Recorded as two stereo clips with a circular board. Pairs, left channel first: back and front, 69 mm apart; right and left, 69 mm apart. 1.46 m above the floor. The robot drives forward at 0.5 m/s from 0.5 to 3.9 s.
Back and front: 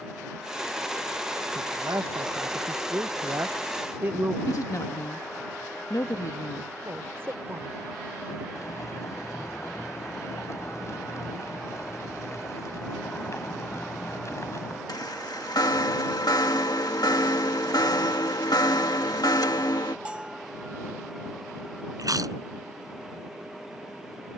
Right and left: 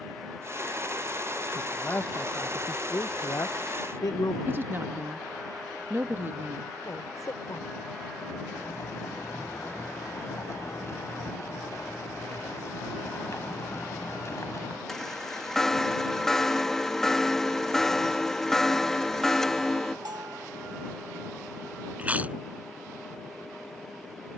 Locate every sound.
1.6 s a man speaking: 25° right; by 4.4 s 60° right
4.5 s a woman speaking: 145° left
6.8 s a woman speaking: 55° right
8.6 s boiling: 135° right
14.9 s a chime: 175° right
20.1 s a bell: 75° left
22.0 s chewing: 20° left